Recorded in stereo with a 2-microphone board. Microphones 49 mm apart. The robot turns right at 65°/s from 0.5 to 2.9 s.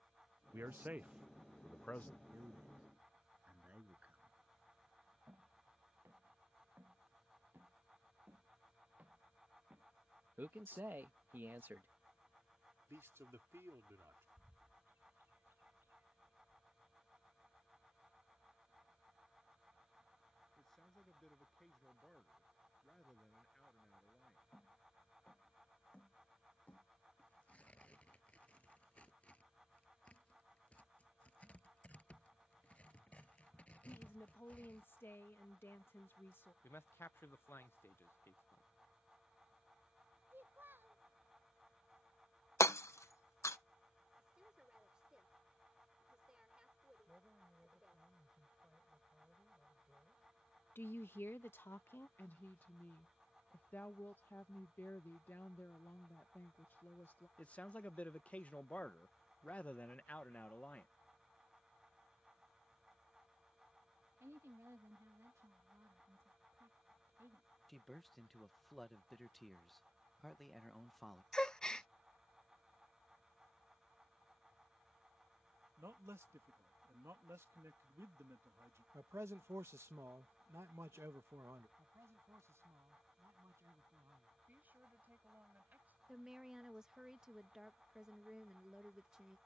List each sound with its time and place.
0.5 s a man speaking: 55° right (ahead or behind); by 2.2 s 45° left (ahead or behind)
2.3 s a man speaking: 65° right (ahead or behind); by 4.4 s 30° right (ahead or behind)
5.3 s footsteps: 50° right (ahead or behind); by 9.8 s 30° right (ahead or behind)
10.4 s a man speaking: 45° right (ahead or behind)
12.9 s a man speaking: 70° right (ahead or behind)
14.3 s a bird: 60° right (ahead or behind)
20.6 s a man speaking: 10° left (ahead or behind)
24.5 s footsteps: 20° left (ahead or behind); by 26.9 s 30° left (ahead or behind)
27.2 s tearing paper: 30° left (ahead or behind)
33.9 s a woman speaking: 50° left (ahead or behind)
36.6 s a man speaking: 55° left (ahead or behind)
40.3 s a child speaking: 50° right (ahead or behind)
42.6 s hammering: 85° left
44.2 s a woman speaking: 20° right (ahead or behind)
47.1 s a woman speaking: 10° right (ahead or behind)
50.8 s a woman speaking: 55° left (ahead or behind)
52.2 s a woman speaking: 45° left (ahead or behind)
57.4 s a man speaking: 30° left (ahead or behind)
64.2 s a woman speaking: 75° right (ahead or behind)
67.7 s a man speaking: 5° left (ahead or behind)
71.3 s a gasp: 15° left (ahead or behind)
75.8 s a man speaking: 70° right (ahead or behind)
78.9 s a man speaking: 70° right (ahead or behind)
81.8 s a man speaking: 70° right (ahead or behind)
84.5 s a woman speaking: 40° right (ahead or behind)
86.1 s a woman speaking: 15° right (ahead or behind)